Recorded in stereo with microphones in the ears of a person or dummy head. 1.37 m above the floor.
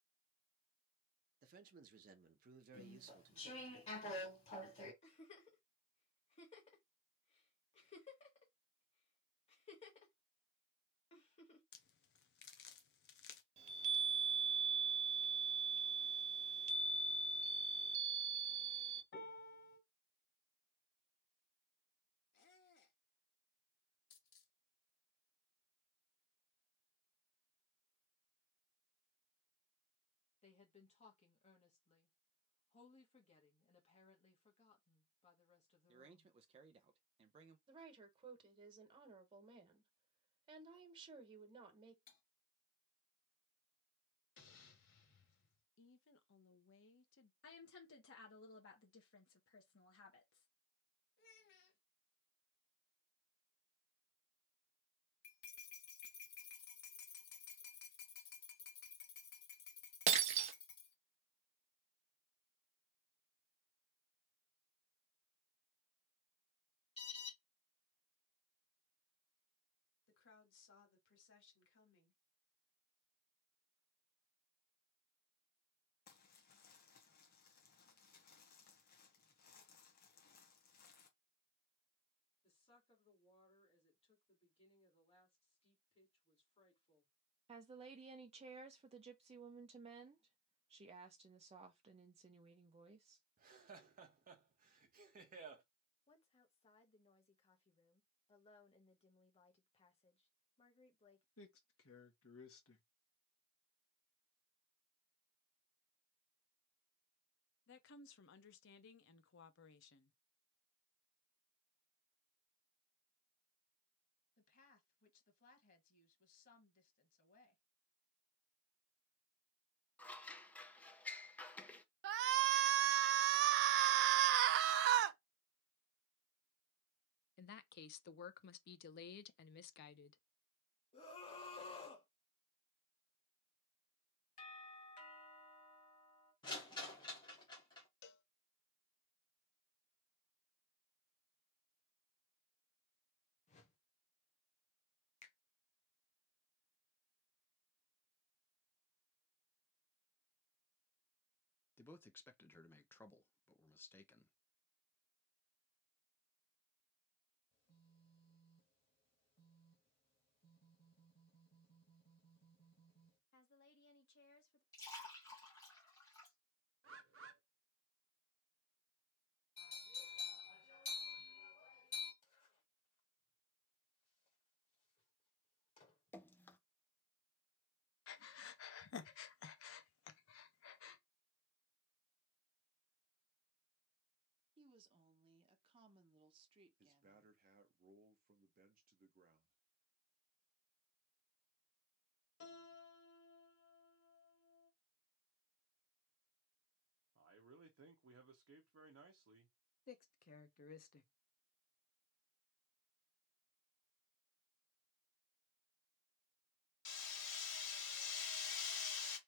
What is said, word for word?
The Frenchman's resentment proved very useful to me. Chewing Apple, part three. They had been talking earnestly, wholly forgetting and apparently forgotten by the rest of the, the room. The arrangement was carried out, and Brigham... The writer quoted is an honorable man, and I am sure he would not make... Even on the way to... I am tempted to add a little about the difference of personal habits. The crowd saw the procession coming. The suck of the water as it took the beginning of the last steep pitch was frightful. Has the lady any chairs for the gypsy woman to mend? She asked in a soft and insinuating voice. Yeah. Once outside the noisy coffee room, alone in the dimly lighted passage, Marguerite Blake... Mixed characteristic. That comes from understanding and cooperation. The path which the Flatheads used was some distance away. In that case, the work must be delayed and misguided. They both expected her to make trouble, but were mistaken. Has the lady any chairs for the... He was only a common little street gamin. His battered hat rolled from the bench to the ground. I really think we have escaped very nicely. Fixed characteristic.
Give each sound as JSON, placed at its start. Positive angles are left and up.
{"t": 1.4, "sound": "a man speaking", "side_deg": -55, "distance_m": 0.9}
{"t": 2.7, "sound": "chewing", "side_deg": 40, "distance_m": 2.5}
{"t": 5.0, "sound": "a giggle", "side_deg": 40, "distance_m": 1.4}
{"t": 11.7, "sound": "a crack", "side_deg": 55, "distance_m": 0.7}
{"t": 13.6, "sound": "a chime", "side_deg": -40, "distance_m": 1.2}
{"t": 19.1, "sound": "a piano", "side_deg": 60, "distance_m": 2.5}
{"t": 22.3, "sound": "a squeak", "side_deg": 60, "distance_m": 1.6}
{"t": 24.1, "sound": "a dropped coin", "side_deg": 50, "distance_m": 1.9}
{"t": 30.4, "sound": "a woman speaking", "side_deg": 40, "distance_m": 1.4}
{"t": 35.9, "sound": "a man speaking", "side_deg": -35, "distance_m": 0.6}
{"t": 37.7, "sound": "a woman speaking", "side_deg": -30, "distance_m": 1.3}
{"t": 42.1, "sound": "cutlery clinking", "side_deg": 50, "distance_m": 1.2}
{"t": 44.4, "sound": "an explosion", "side_deg": 75, "distance_m": 1.9}
{"t": 45.8, "sound": "a woman speaking", "side_deg": 75, "distance_m": 0.9}
{"t": 47.4, "sound": "a woman speaking", "side_deg": 70, "distance_m": 1.0}
{"t": 51.2, "sound": "a child speaking", "side_deg": 65, "distance_m": 1.2}
{"t": 55.2, "sound": "cutlery clinking", "side_deg": 60, "distance_m": 1.1}
{"t": 60.1, "sound": "breaking glass", "side_deg": -40, "distance_m": 0.9}
{"t": 67.0, "sound": "an alarm", "side_deg": 35, "distance_m": 1.8}
{"t": 70.1, "sound": "a woman speaking", "side_deg": 75, "distance_m": 2.0}
{"t": 76.1, "sound": "crumpling", "side_deg": 55, "distance_m": 1.0}
{"t": 82.4, "sound": "a woman speaking", "side_deg": 35, "distance_m": 2.0}
{"t": 87.5, "sound": "a woman speaking", "side_deg": -25, "distance_m": 0.9}
{"t": 93.4, "sound": "laughter", "side_deg": -40, "distance_m": 1.1}
{"t": 96.1, "sound": "a woman speaking", "side_deg": 35, "distance_m": 1.0}
{"t": 101.4, "sound": "a man speaking", "side_deg": 70, "distance_m": 1.3}
{"t": 107.7, "sound": "a woman speaking", "side_deg": 70, "distance_m": 0.6}
{"t": 114.4, "sound": "a woman speaking", "side_deg": 50, "distance_m": 1.6}
{"t": 120.0, "sound": "scissors", "side_deg": 5, "distance_m": 0.6}
{"t": 122.0, "sound": "a shout", "side_deg": -60, "distance_m": 0.5}
{"t": 127.4, "sound": "a woman speaking", "side_deg": 60, "distance_m": 0.5}
{"t": 130.9, "sound": "a scream", "side_deg": 35, "distance_m": 1.4}
{"t": 134.4, "sound": "a doorbell", "side_deg": 45, "distance_m": 2.5}
{"t": 136.4, "sound": "a rattle", "side_deg": 25, "distance_m": 1.4}
{"t": 138.0, "sound": "a cowbell", "side_deg": 60, "distance_m": 0.7}
{"t": 143.5, "sound": "a whoosh", "side_deg": 40, "distance_m": 0.8}
{"t": 145.2, "sound": "a finger snap", "side_deg": 35, "distance_m": 0.8}
{"t": 151.8, "sound": "a man speaking", "side_deg": 10, "distance_m": 0.6}
{"t": 157.5, "sound": "a phone buzzing", "side_deg": 45, "distance_m": 2.0}
{"t": 163.3, "sound": "a woman speaking", "side_deg": 65, "distance_m": 1.4}
{"t": 164.7, "sound": "a splash", "side_deg": 25, "distance_m": 1.7}
{"t": 166.8, "sound": "a bird", "side_deg": -65, "distance_m": 0.9}
{"t": 169.6, "sound": "a bell", "side_deg": 45, "distance_m": 2.0}
{"t": 172.2, "sound": "a zipper", "side_deg": 45, "distance_m": 2.0}
{"t": 176.1, "sound": "dripping", "side_deg": 10, "distance_m": 0.5}
{"t": 178.1, "sound": "breathing", "side_deg": 75, "distance_m": 0.6}
{"t": 184.6, "sound": "a woman speaking", "side_deg": -35, "distance_m": 1.1}
{"t": 186.8, "sound": "a man speaking", "side_deg": -40, "distance_m": 0.9}
{"t": 192.4, "sound": "a piano", "side_deg": 80, "distance_m": 1.5}
{"t": 197.2, "sound": "a man speaking", "side_deg": -75, "distance_m": 0.8}
{"t": 199.9, "sound": "a man speaking", "side_deg": 50, "distance_m": 0.7}
{"t": 206.8, "sound": "hammering", "side_deg": 70, "distance_m": 1.6}